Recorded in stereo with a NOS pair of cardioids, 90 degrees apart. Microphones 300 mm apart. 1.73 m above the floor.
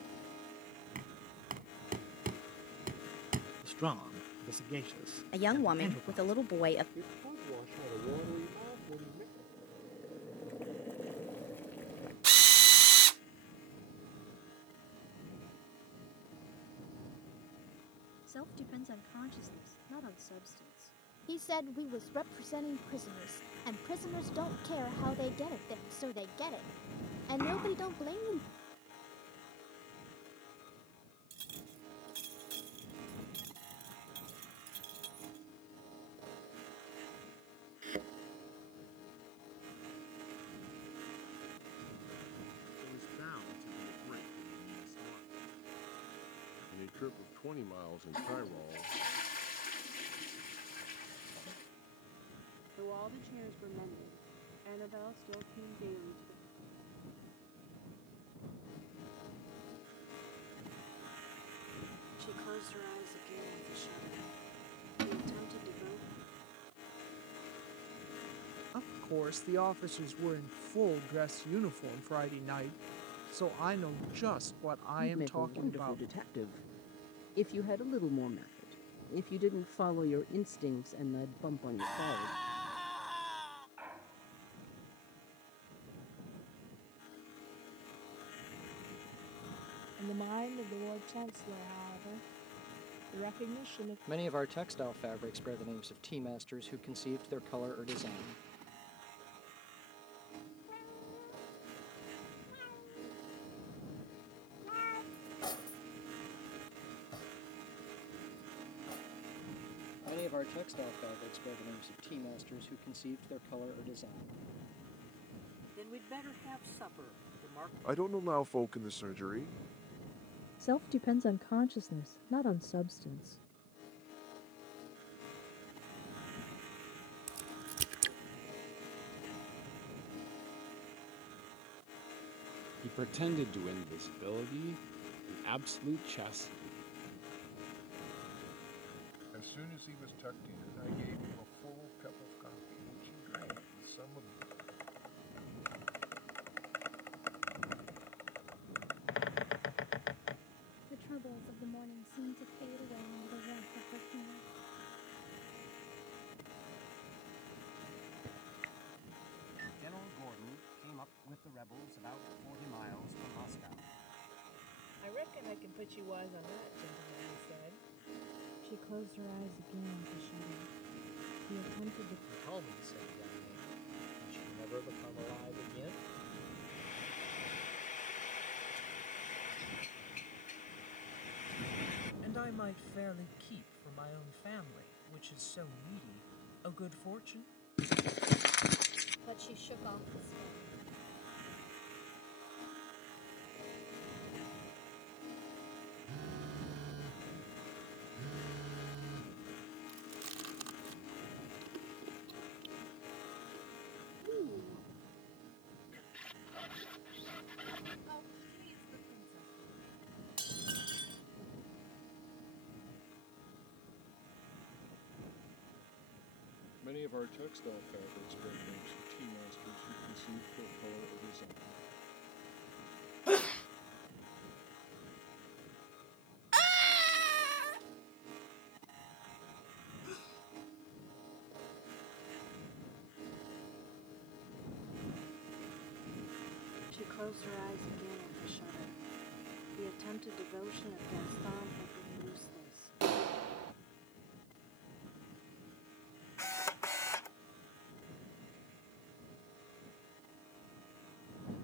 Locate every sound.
0.9 s knocking: 30° right
3.6 s a man speaking: 5° right
5.3 s a woman speaking: 35° left
7.0 s a man speaking: 30° right
9.3 s boiling: 5° left
12.2 s a drill: 70° right
18.3 s a woman speaking: 50° left
21.3 s a woman speaking: 15° left
27.4 s dishes clattering: 10° left
31.3 s a clink: 65° right
37.8 s a thud: 25° right
42.8 s a man speaking: 65° left
46.7 s a man speaking: 60° left
48.1 s a toilet flushing: 30° left
52.8 s a woman speaking: 60° right
55.3 s snoring: 25° left
62.2 s a woman speaking: 70° right
65.0 s a cupboard door: 60° right
68.7 s a woman speaking: 60° right
75.0 s a woman speaking: 40° left
81.8 s a scream: straight ahead
83.8 s a clunk: 5° right
90.0 s a woman speaking: 25° right
94.1 s a man speaking: straight ahead
97.9 s an explosion: 60° right
100.7 s a cat meowing: 35° left
105.1 s cutlery clinking: 15° left
110.1 s a man speaking: 30° left
115.8 s a man speaking: 5° right
117.8 s a man speaking: straight ahead
120.6 s a woman speaking: 35° left
127.3 s a crack: 60° right
132.8 s a man speaking: 20° right
139.3 s a man speaking: 5° left
143.3 s typing on a keyboard: 10° left
149.1 s a bird: 45° left
150.9 s a woman speaking: 40° left
157.8 s a microwave: 35° right
159.8 s a man speaking: 10° left
165.0 s a woman speaking: 25° right
168.6 s a woman speaking: 25° right
172.3 s a man speaking: 5° left
176.7 s frying: 25° left
182.2 s a woman speaking: 45° left
187.8 s crumpling: 35° left
189.3 s a woman speaking: 20° left
196.1 s a phone buzzing: 55° right
199.9 s chewing: 60° right
205.9 s a squeak: 5° left
208.1 s a woman speaking: 60° right
210.4 s dishes clattering: 15° right
216.8 s a man speaking: 35° left
223.3 s a sneeze: 5° left
226.5 s a scream: 45° right
230.0 s a sneeze: 65° left
236.9 s a woman speaking: 5° right
243.0 s a clap: 60° right
246.4 s a camera shutter: 10° left